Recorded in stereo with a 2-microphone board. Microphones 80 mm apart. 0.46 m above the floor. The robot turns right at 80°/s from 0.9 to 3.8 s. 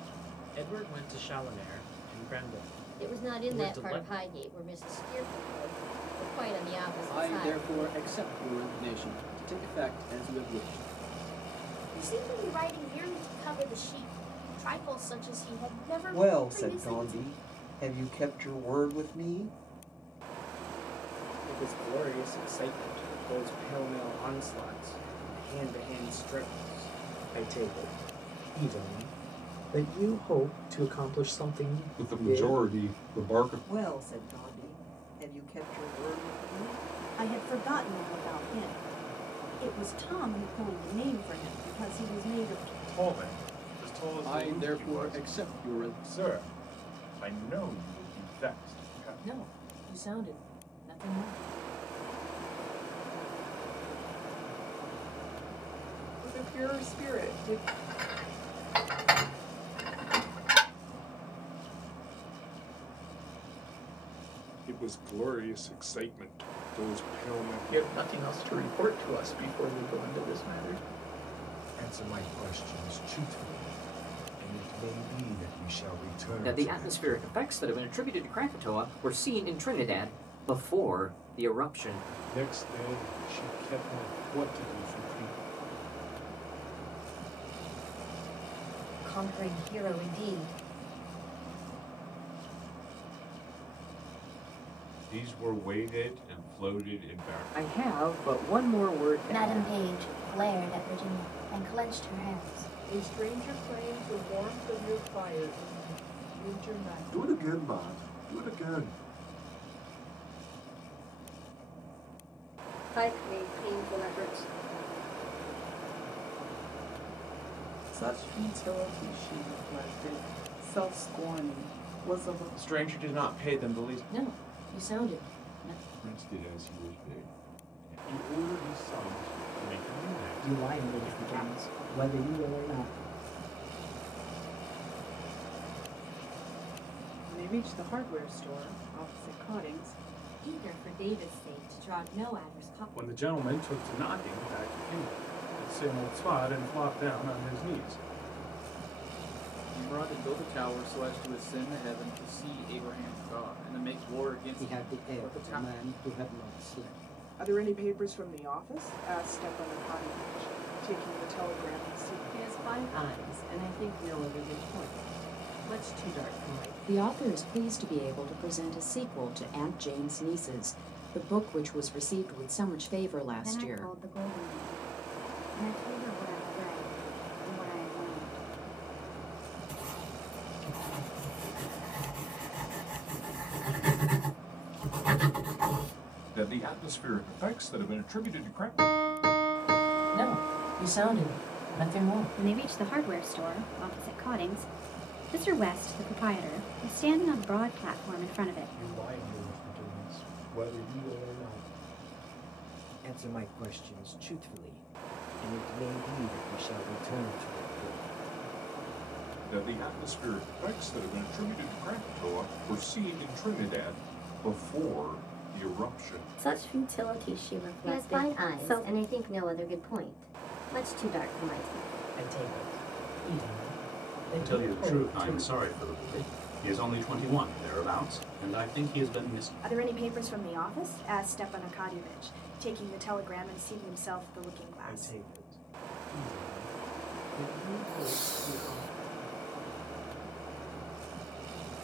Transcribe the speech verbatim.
Edward went to Chalamer and Bremble. It was not in that part of Highgate where Missus Steerforth lived, but quite on the opposite I, side. I therefore accept your resignation to take effect as you have wished. You seem to be riding merely to cover the sheep. Trifles such as he had never... Well, said Gondy, have you kept your word with me? It was glorious excitement, those pell-mell onslaughts, hand-to-hand struggles. I take it, evenly, that you hope to accomplish something with the majority, the bargain. Well, said Gondy, have you kept your word with me? I had forgotten all about him. It was Tom who coined the name for him because he was made of tall men, as tall as I therefore accept your sir. I know you will be vexed. No, you sounded nothing more. With a pure spirit. Did It was glorious excitement. Those pale-men. You have nothing else to report to us before we go into this matter? Answer my questions truthfully, and it may be that we shall return. That the atmospheric effects that have been attributed to Krakatoa were seen in Trinidad before the eruption. Next day, she kept me what to do for people. Conquering hero indeed. These were weighted and floated in barrels. I have but one more word to Madame add. Page glared at Virginia and clenched her hands. A stranger claims the warmth of your fire in winter night. Do it again, Maud. Do it again. Pike made painful efforts. Such futility, she reflected, self-scorning, was of a... The stranger did not pay them the least... No. You sounded. No. Prince did as he was bid. He ordered his sons to make a new name. You lie in the different towns, whether you will or not. When they reached the hardware store opposite Codding's, eager for David's sake to draw no adverse comment. When the gentleman took to knocking back to Kimball, the same old spot and flopped down on his knees. Nimrod had built a tower so as to ascend to heaven to see Abraham's God and to make war against him. He had the air of a man who had not slept. Are there any papers from the office? asked Stepan Arkadyevich, taking the telegram and seat. He has fine eyes, and I think no other good point. Much too dark for light. The author is pleased to be able to present a sequel to Aunt Jane's Nieces, the book which was received with so much favor last then I year. Called the Golden Lady, and I told her what I had read and what I had learned. That the atmospheric effects that have been attributed to crap. No, you sounded nothing more. When they reached the hardware store opposite Codding's, Mister West, the proprietor, was standing on the broad platform in front of it. You lie here with forgiveness, whether you will or not. Answer my questions truthfully, and it may be that we shall return to it. That the atmospheric effects that have been attributed to Krakatoa were seen in Trinidad before the eruption. Such futility, she reflected. He has fine eyes, so and I think no other good point. Much too dark for my taste. I take it. Even. To tell you the truth, I'm sorry for the boy. He is only twenty-one, thereabouts, and I think he has been missed. Are there any papers from the office? asked Stepan Arkadyevich, taking the telegram and seating himself at the looking glass. I take it.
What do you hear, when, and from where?
0.6 s a man speaking: 25° left (ahead or behind), 1.0 m; by 4.0 s centre (ahead or behind), 1.0 m
3.0 s a woman speaking: 25° right (ahead or behind), 0.9 m; by 8.1 s centre (ahead or behind), 0.9 m
7.1 s a man speaking: 20° right (ahead or behind), 0.7 m
11.9 s a woman speaking: 25° left (ahead or behind), 1.2 m
16.1 s a woman speaking: 15° left (ahead or behind), 1.6 m
21.5 s a man speaking: 20° left (ahead or behind), 0.8 m
27.3 s a man speaking: 35° left (ahead or behind), 1.7 m
32.0 s a man speaking: 20° right (ahead or behind), 1.7 m
33.7 s a woman speaking: 30° left (ahead or behind), 1.5 m
37.2 s a woman speaking: 25° left (ahead or behind), 0.8 m
42.8 s a man speaking: 5° left (ahead or behind), 1.6 m
44.2 s a man speaking: 15° right (ahead or behind), 0.7 m
46.0 s a man speaking: 15° left (ahead or behind), 1.8 m
49.2 s a woman speaking: 30° right (ahead or behind), 1.7 m
56.2 s a woman speaking: 5° left (ahead or behind), 1.6 m
57.7 s dishes clattering: 15° right (ahead or behind), 1.9 m
64.7 s a man speaking: centre (ahead or behind), 0.8 m
67.7 s a man speaking: 50° right (ahead or behind), 1.4 m
71.8 s a man speaking: 40° right (ahead or behind), 1.6 m
76.4 s a man speaking: 30° right (ahead or behind), 1.0 m
82.3 s a man speaking: 15° right (ahead or behind), 1.5 m
89.0 s a woman speaking: 20° right (ahead or behind), 1.9 m
95.1 s a man speaking: 10° right (ahead or behind), 2 m
97.5 s a man speaking: 15° right (ahead or behind), 0.8 m
99.3 s a woman speaking: 20° right (ahead or behind), 2 m
102.9 s a woman speaking: 15° right (ahead or behind), 2.0 m
107.1 s a man speaking: 40° right (ahead or behind), 1.3 m
113.0 s a woman speaking: 25° right (ahead or behind), 1.3 m
117.9 s a woman speaking: 30° right (ahead or behind), 1.1 m
122.5 s a woman speaking: 15° right (ahead or behind), 1.2 m
124.1 s a woman speaking: 20° right (ahead or behind), 1.6 m
125.8 s a man speaking: 15° right (ahead or behind), 2 m
128.1 s a man speaking: 15° right (ahead or behind), 1.9 m
130.4 s a man speaking: 30° left (ahead or behind), 0.8 m
137.3 s a woman speaking: 25° right (ahead or behind), 0.8 m
140.4 s a woman speaking: 35° right (ahead or behind), 1.5 m
142.9 s a man speaking: 25° left (ahead or behind), 1.8 m
149.7 s a man speaking: 20° left (ahead or behind), 1.3 m
154.6 s a man speaking: 5° left (ahead or behind), 0.8 m
157.4 s a woman speaking: 15° right (ahead or behind), 0.9 m
162.3 s a woman speaking: 5° right (ahead or behind), 2 m
166.9 s a woman speaking: 10° left (ahead or behind), 0.7 m
173.4 s a woman speaking: 15° left (ahead or behind), 0.7 m
179.7 s writing: 15° right (ahead or behind), 1.8 m
186.3 s a man speaking: 35° left (ahead or behind), 1.1 m
188.8 s a piano: 65° right (ahead or behind), 1.4 m
190.1 s a woman speaking: 15° right (ahead or behind), 2 m
192.4 s a woman speaking: 15° right (ahead or behind), 0.7 m
198.8 s a man speaking: 15° right (ahead or behind), 2 m
203.0 s a man speaking: 15° right (ahead or behind), 0.8 m
209.5 s a man speaking: 45° right (ahead or behind), 1.3 m
216.4 s a woman speaking: 15° left (ahead or behind), 0.8 m
217.8 s a woman speaking: 25° left (ahead or behind), 1.9 m
222.2 s a man speaking: 15° right (ahead or behind), 2 m
224.4 s a man speaking: 65° right (ahead or behind), 1.6 m
229.6 s a woman speaking: 15° right (ahead or behind), 1.0 m
234.8 s a man speaking: 45° right (ahead or behind), 2.0 m
237.9 s laughter: 10° right (ahead or behind), 2.5 m